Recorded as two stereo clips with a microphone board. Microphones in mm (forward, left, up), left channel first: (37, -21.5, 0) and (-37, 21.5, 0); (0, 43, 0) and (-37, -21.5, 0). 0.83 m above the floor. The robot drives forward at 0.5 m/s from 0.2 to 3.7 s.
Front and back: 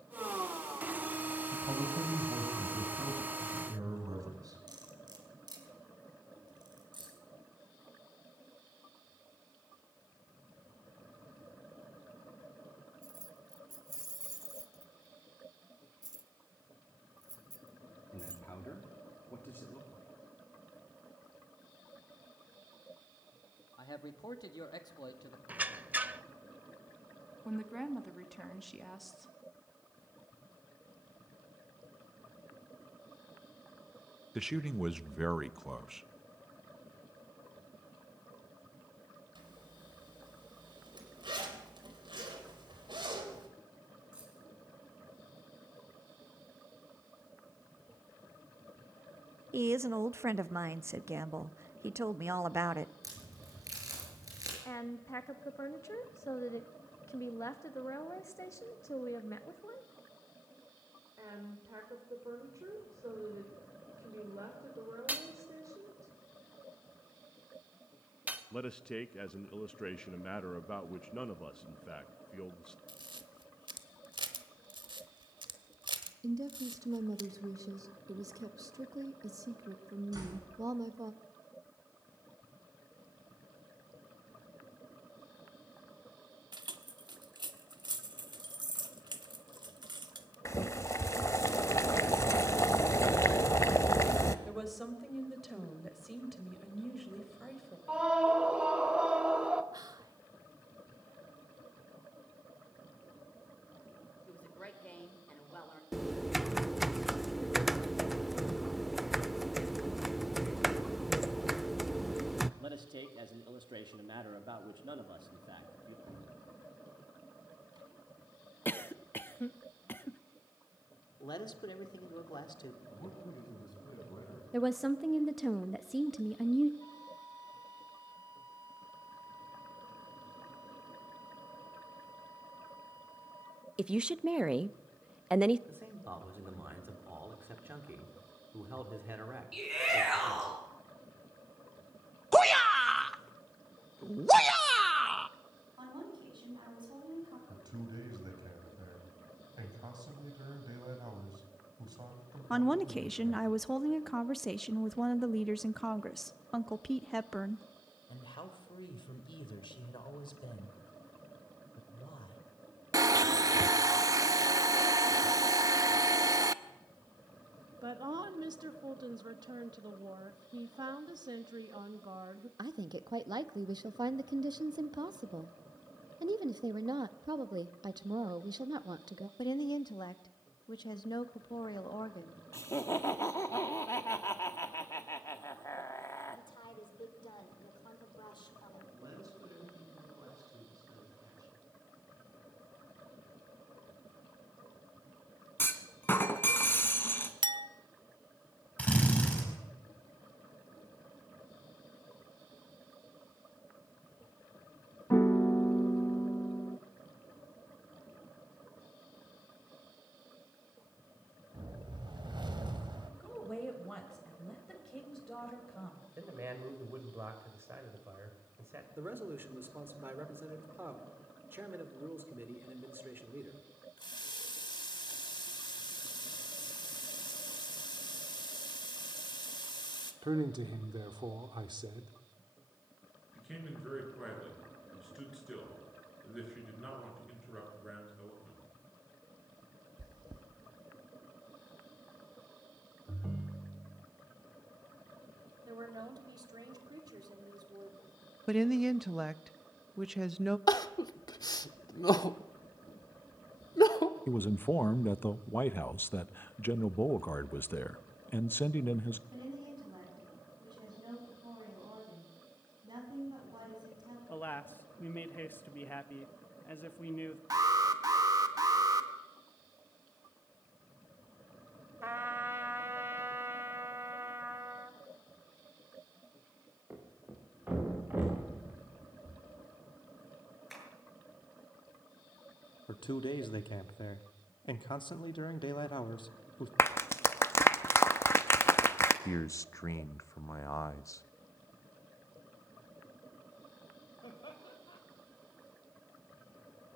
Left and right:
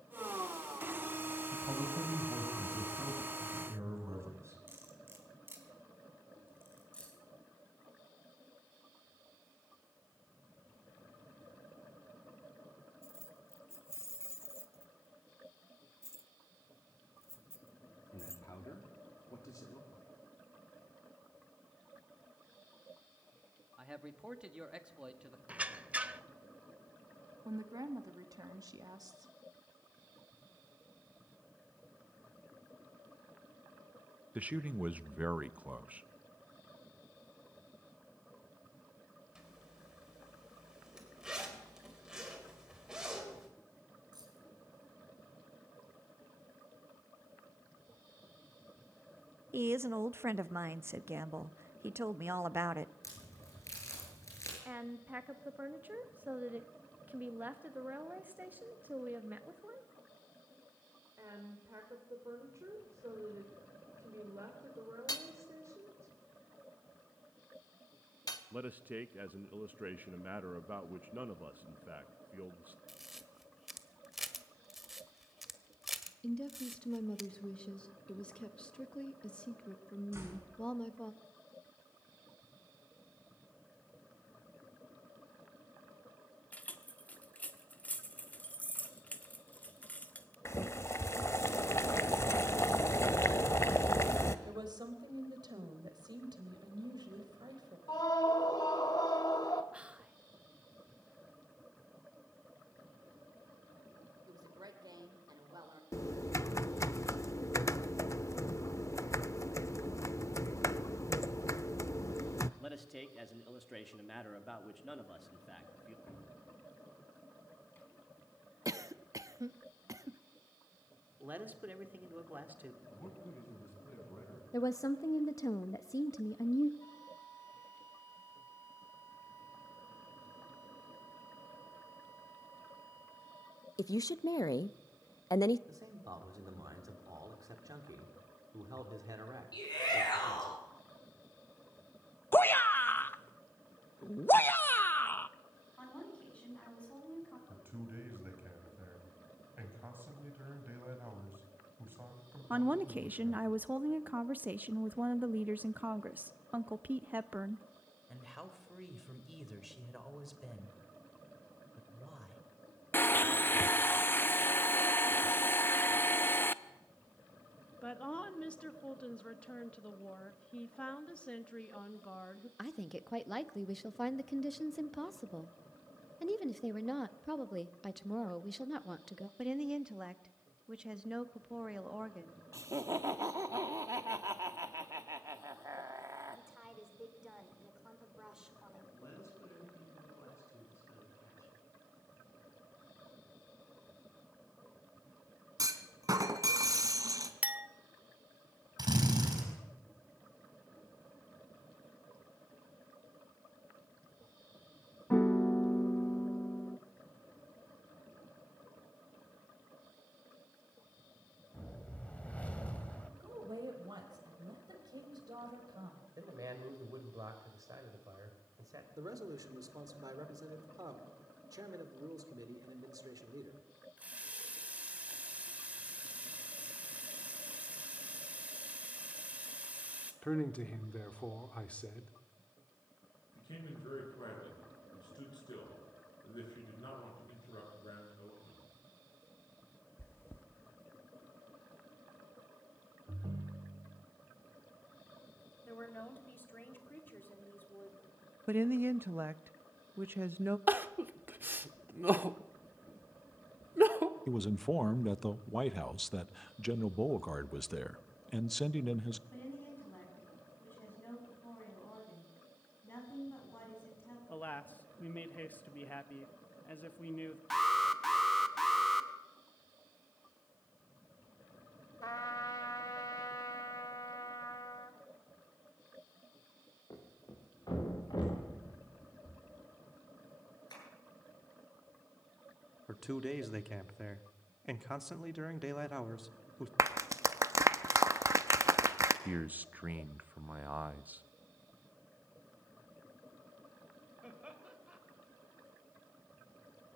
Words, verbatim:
And that powder, what does it look like? I have reported your exploit to the... When the grandmother returns, she asks, the shooting was very close. He is an old friend of mine, said Gamble. He told me all about it. And pack up the furniture so that it can be left at the railway station till we have met with one? And pack up the furniture so that it can be left at the railway station? Let us take as an illustration a matter about which none of us, in fact, feel the st- In deference to my mother's wishes, it was kept strictly a secret from me, while my father... There was something in the tone that seemed to me unusually frightful. It was a great game and a well-earned... Let us take as an illustration a matter about which none of us, in fact, feel... Let us put everything into a glass tube. There was something in the tone that seemed to me unusual. If you should marry, and then he... The same thought was in the minds of all except Chunky, who held his head erect. Yeah! Hoo-yah! Woo-yah! On one occasion, I was holding a cup. For two days they camped there, and constantly during daylight hours, who saw... On one occasion, I was holding a conversation with one of the leaders in Congress, Uncle Pete Hepburn. And how free from either she had always been. But why? But on Mister Fulton's return to the wharf, he found a sentry on guard. I think it quite likely we shall find the conditions impossible. And even if they were not, probably by tomorrow we shall not want to go. But in the intellect, which has no corporeal organ. The tide is big done and a clump of brush coming. Let us put everything in the glass tube instead of Come. Then the man moved the wooden block to the side of the fire and sat. The resolution was sponsored by Representative Hogg, chairman of the Rules Committee and administration leader. Turning to him, therefore, I said, She came in very quietly and stood still, as if she did not want to interrupt Graham's opening. There were known to be strange creatures in these woods. But in the intellect, which has no... no. No. He was informed at the White House that General Beauregard was there, and sending in his... But in the intellect, which has no corporeal organ, nothing but what is intelligent... Alas, we made haste to be happy, as if we knew... For two days they camped there, and constantly during daylight hours. Tears streamed from my eyes.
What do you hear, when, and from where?
1.5 s a man speaking: 170° right, 4.5 m
4.7 s cutlery clinking: straight behind, 4.5 m
6.9 s keys jangling: 135° left, 4.5 m
13.0 s keys jangling: 110° left, 0.8 m
18.1 s a man speaking: 30° left, 2 m
23.8 s a man speaking: 45° right, 1.8 m
25.5 s a squeak: 170° right, 0.6 m
27.4 s a woman speaking: 120° right, 1.8 m
34.4 s a man speaking: 135° right, 0.6 m
39.4 s a zipper: 160° left, 4.5 m
44.1 s keys jangling: 135° right, 4.5 m
49.5 s a woman speaking: 165° right, 0.6 m
53.0 s a crack: 105° left, 8.5 m
54.6 s a woman speaking: 70° right, 1.4 m
61.2 s a woman speaking: 165° right, 3 m
65.1 s hammering: 80° left, 1.6 m
68.5 s a man speaking: 100° right, 0.6 m
72.9 s a camera shutter: 155° left, 1.5 m
76.2 s a woman speaking: 135° left, 1.3 m
80.1 s a door slam: 175° right, 6.5 m
86.5 s keys jangling: 130° left, 1.4 m
90.5 s boiling: 15° left, 1.2 m
94.5 s a woman speaking: 120° right, 3.5 m
97.9 s a scream: 75° left, 2.5 m
99.7 s whispering: 170° left, 1.6 m
104.3 s a woman speaking: 100° right, 3.5 m
105.9 s typing on a keyboard: 60° left, 0.6 m
112.6 s a man speaking: 150° left, 1.5 m
116.1 s a cupboard door: 120° left, 5 m
118.7 s a cough: 90° right, 0.8 m
121.2 s a man speaking: 55° right, 2.0 m
122.9 s a man speaking: 5° left, 6.5 m
124.5 s a woman speaking: 60° left, 0.8 m
126.8 s a flute: 10° left, 4 m
133.8 s a woman speaking: 75° left, 0.5 m
135.7 s a man speaking: 150° right, 3 m
139.5 s a shout: 65° left, 9 m
142.3 s a shout: 55° left, 0.6 m
145.8 s a woman speaking: 135° left, 8 m
147.5 s a man speaking: straight behind, 4.5 m
152.5 s a woman speaking: 115° right, 0.6 m
158.1 s a man speaking: 30° right, 3 m
162.9 s a blender: 115° left, 0.6 m
167.8 s a woman speaking: 135° left, 1.1 m
172.6 s a woman speaking: 150° left, 0.9 m
179.4 s a woman speaking: 45° right, 1.1 m
182.5 s laughter: 80° right, 1.7 m
186.4 s a woman speaking: 40° right, 3.5 m
188.9 s a man speaking: 110° left, 9 m
195.6 s a clunk: 90° right, 1.7 m
197.4 s a clink: 170° left, 0.6 m
198.8 s a drill: 105° right, 6 m
205.1 s a piano: 5° left, 0.8 m
211.5 s a whoosh: 130° left, 2.5 m
213.2 s a woman speaking: 115° right, 3.5 m
216.2 s a man speaking: 155° right, 4 m
219.0 s a man speaking: 150° right, 2.5 m
224.0 s a running tap: 50° right, 1.9 m
230.2 s a man speaking: 130° left, 1.7 m
233.3 s a man speaking: 65° left, 10 m
240.0 s chewing: 120° left, 1.0 m
243.1 s a ringtone: 130° right, 0.9 m
245.7 s a woman speaking: 120° left, 2.5 m
248.5 s a woman speaking: 130° right, 0.7 m
250.7 s crying: 60° right, 0.7 m
254.3 s a man speaking: 25° right, 0.6 m
259.3 s a woman speaking: 120° left, 7.5 m
264.3 s a man speaking: 15° left, 1.1 m
267.5 s an alarm: 145° left, 1.5 m
272.0 s a trumpet: 90° left, 1.8 m
276.9 s a thud: 85° left, 7.5 m
280.7 s tapping: 60° left, 8 m
282.9 s a man speaking: 35° right, 1.2 m
286.8 s a clap: 85° right, 0.9 m
289.2 s a man speaking: 65° right, 0.6 m
294.2 s laughter: 45° right, 3.5 m